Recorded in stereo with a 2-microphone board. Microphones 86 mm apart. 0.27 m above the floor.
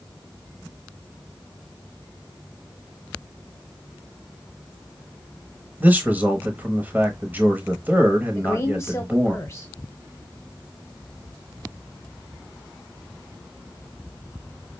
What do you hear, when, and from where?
5.8 s a man speaking: 20° right (ahead or behind), 0.9 m
8.3 s a woman speaking: 30° left (ahead or behind), 1.2 m